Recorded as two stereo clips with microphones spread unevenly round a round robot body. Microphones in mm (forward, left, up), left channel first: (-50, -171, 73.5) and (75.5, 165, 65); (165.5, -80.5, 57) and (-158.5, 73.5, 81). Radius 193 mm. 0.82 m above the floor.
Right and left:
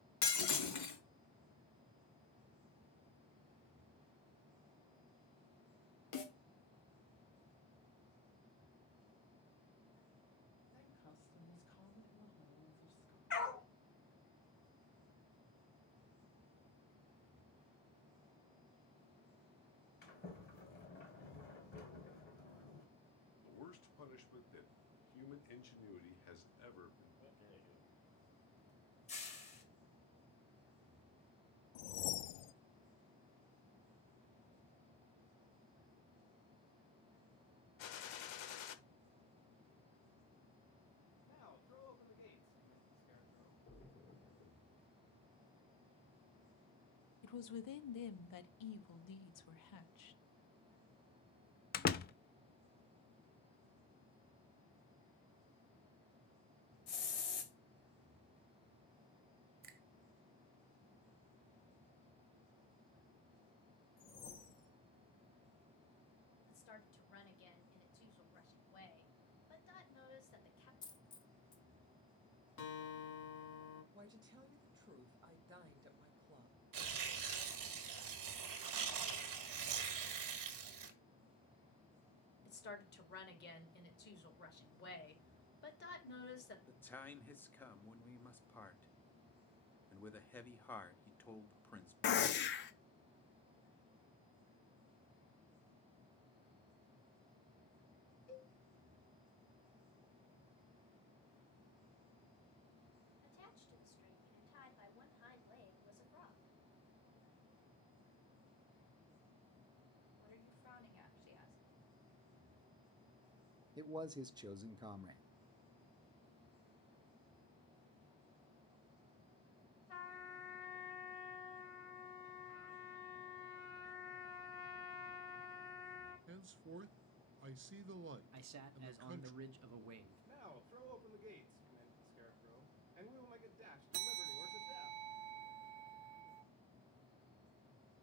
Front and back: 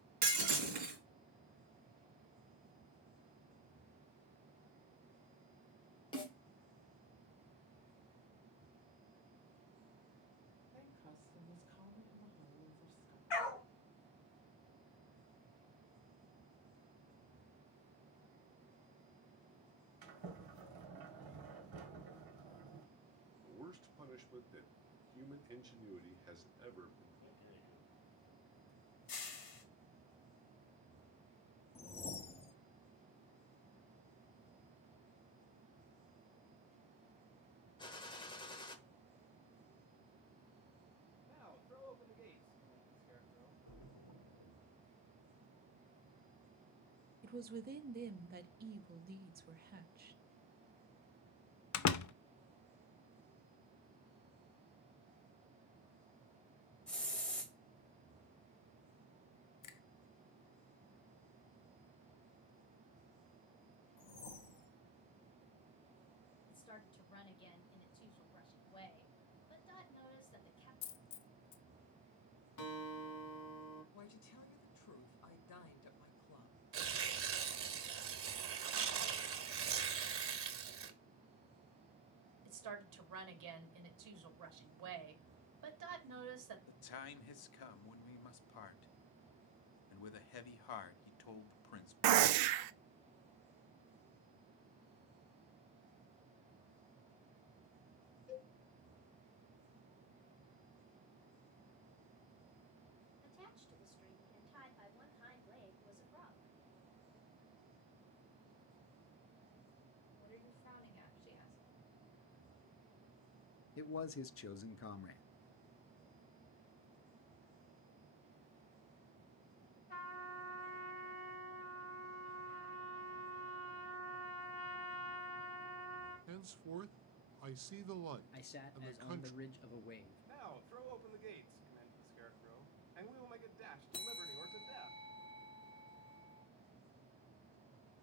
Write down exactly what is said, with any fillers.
Punishment that human ingenuity has ever been. Now, throw open the gates. It was within them that evil deeds were hatched. Started to run again in its usual rushing way, but Dot noticed that the captain... Why, to tell you the truth, I dined at my club. It started to run again in its usual rushing way, but Dot noticed that... The time has come when we must part. And with a heavy heart, he told the prince... Attached to the string and tied by one hind leg was a frog. What are you frowning at? She asked. It was his chosen comrade. Henceforth, I see the light. I sat as on the ridge of a wave. Now, throw open the gates, commanded the Scarecrow, and we will make a dash to liberty or to death.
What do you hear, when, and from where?
0.2 s breaking glass: 140° right, 3 m
6.1 s a snare drum: 105° right, 2.5 m
10.7 s a woman speaking: 135° right, 3 m
13.3 s a dog barking: 50° right, 3 m
20.0 s a sliding door: 175° right, 2 m
23.4 s a man speaking: 125° right, 1.8 m
27.2 s a rattle: 40° right, 2.5 m
31.8 s a whoosh: 100° right, 0.5 m
37.8 s a gunshot: 105° right, 1.0 m
41.3 s a man speaking: 120° right, 1.4 m
43.7 s a splash: 50° right, 3 m
47.2 s a woman speaking: 140° right, 1.0 m
51.7 s a door slam: 50° right, 0.7 m
56.9 s a hiss: 115° right, 2.5 m
59.6 s a finger snap: 5° left, 0.9 m
64.0 s a whoosh: 55° right, 3 m
66.5 s a woman speaking: 100° right, 3 m
70.8 s a dropped coin: 35° right, 0.6 m
72.6 s a guitar: 65° right, 2.5 m
73.9 s a woman speaking: 10° right, 1.1 m
76.7 s tearing paper: 100° left, 1.4 m
82.5 s a woman speaking: 170° right, 2 m
86.7 s a man speaking: 25° right, 1.0 m
92.0 s a gunshot: 175° right, 0.5 m
98.3 s a cowbell: 120° right, 4 m
103.2 s a woman speaking: 115° right, 4 m
110.2 s a woman speaking: 100° right, 4.5 m
113.8 s a man speaking: straight ahead, 0.8 m
119.9 s a trumpet: 90° right, 3.5 m
126.3 s a man speaking: 120° left, 0.6 m
128.3 s a man speaking: 30° left, 0.6 m
130.3 s a man speaking: 145° left, 1.2 m
133.9 s a bell: 50° left, 0.6 m